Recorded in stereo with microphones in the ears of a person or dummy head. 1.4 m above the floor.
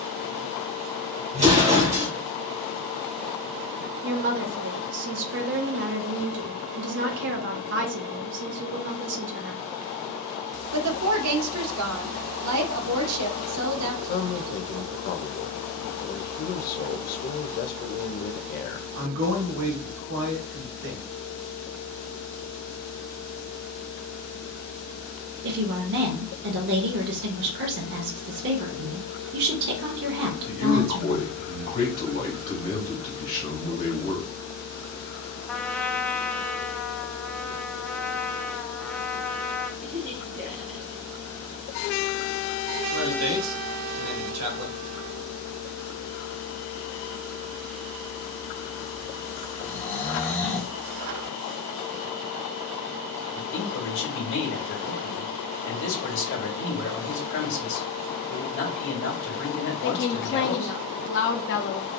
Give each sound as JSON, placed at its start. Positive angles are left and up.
{"t": 1.3, "sound": "an explosion", "side_deg": -35, "distance_m": 1.6}
{"t": 4.0, "sound": "a woman speaking", "side_deg": -60, "distance_m": 0.5}
{"t": 10.7, "sound": "a woman speaking", "side_deg": -85, "distance_m": 0.8}
{"t": 14.0, "sound": "a man speaking", "side_deg": 55, "distance_m": 0.5}
{"t": 18.9, "sound": "a man speaking", "side_deg": -65, "distance_m": 1.0}
{"t": 25.4, "sound": "a woman speaking", "side_deg": -60, "distance_m": 0.6}
{"t": 30.5, "sound": "a man speaking", "side_deg": 35, "distance_m": 2.0}
{"t": 35.5, "sound": "a trumpet", "side_deg": 5, "distance_m": 0.5}
{"t": 39.8, "sound": "a woman speaking", "side_deg": -35, "distance_m": 1.4}
{"t": 42.9, "sound": "a man speaking", "side_deg": -85, "distance_m": 1.2}
{"t": 49.6, "sound": "snoring", "side_deg": 10, "distance_m": 1.8}
{"t": 53.4, "sound": "a man speaking", "side_deg": 50, "distance_m": 1.7}
{"t": 59.8, "sound": "a woman speaking", "side_deg": 50, "distance_m": 0.7}